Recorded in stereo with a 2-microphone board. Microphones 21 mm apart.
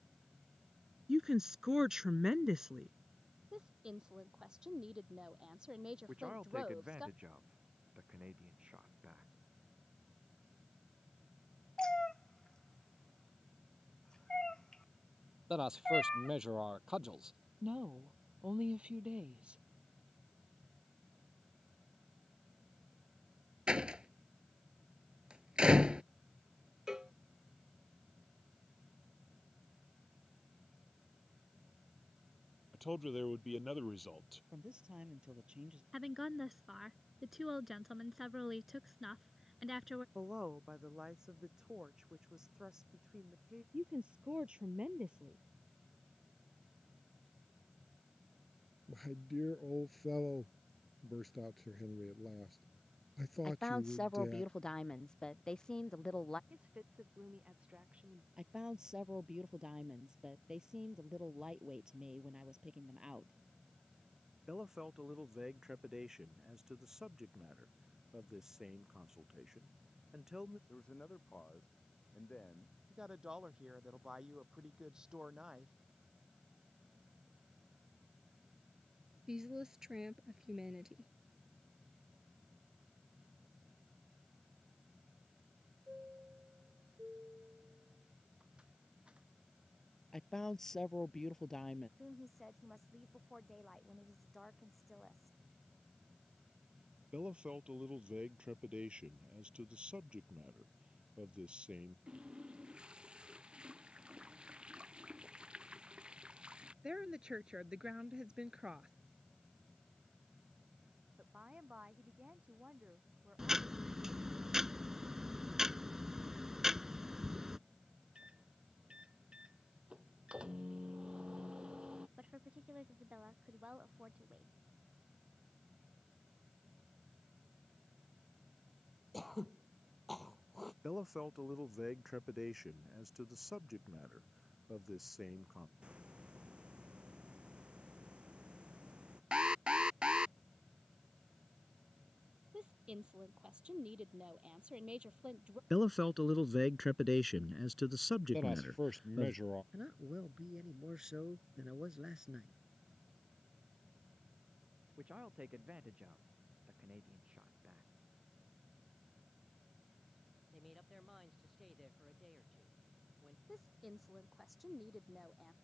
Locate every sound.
1.1 s a woman speaking: 25° right (ahead or behind)
3.5 s a woman speaking: 40° right (ahead or behind)
6.1 s a man speaking: 60° right (ahead or behind)
11.8 s a cat meowing: 35° left (ahead or behind)
15.5 s a man speaking: 30° right (ahead or behind)
17.6 s a woman speaking: 65° right (ahead or behind)
23.7 s a door slam: 55° right (ahead or behind)
26.9 s a cowbell: 30° right (ahead or behind)
32.7 s a man speaking: centre (ahead or behind)
34.5 s a man speaking: 50° right (ahead or behind)
35.9 s a woman speaking: 10° right (ahead or behind)
40.1 s a woman speaking: 30° right (ahead or behind)
43.7 s a woman speaking: 60° right (ahead or behind)
48.9 s a man speaking: 5° left (ahead or behind)
53.4 s a woman speaking: 35° left (ahead or behind)
56.5 s a woman speaking: 85° right
58.4 s a woman speaking: 35° right (ahead or behind)
64.5 s a man speaking: 25° right (ahead or behind)
70.7 s a man speaking: 55° left (ahead or behind)
72.9 s a man speaking: 35° right (ahead or behind)
79.3 s a woman speaking: 25° right (ahead or behind)
85.9 s a chime: 60° right (ahead or behind)
90.1 s a woman speaking: 20° left (ahead or behind)
92.0 s a woman speaking: 5° left (ahead or behind)
97.1 s a man speaking: 60° right (ahead or behind)
102.1 s a running tap: 55° right (ahead or behind)
106.8 s a woman speaking: 45° right (ahead or behind)
111.2 s a woman speaking: 75° right (ahead or behind)
113.4 s ticking: 25° right (ahead or behind)
118.2 s a microwave: 55° right (ahead or behind)
122.2 s a woman speaking: 70° right (ahead or behind)
129.1 s throat clearing: centre (ahead or behind)
130.8 s a man speaking: 10° right (ahead or behind)
135.8 s a hiss: 70° right (ahead or behind)
139.3 s an alarm: 55° right (ahead or behind)
142.5 s a woman speaking: 60° right (ahead or behind)
145.7 s a man speaking: centre (ahead or behind)
148.3 s a man speaking: 5° left (ahead or behind)
149.7 s a man speaking: 30° right (ahead or behind)
155.0 s a man speaking: 60° right (ahead or behind)
160.5 s a man speaking: 5° right (ahead or behind)
163.5 s a woman speaking: centre (ahead or behind)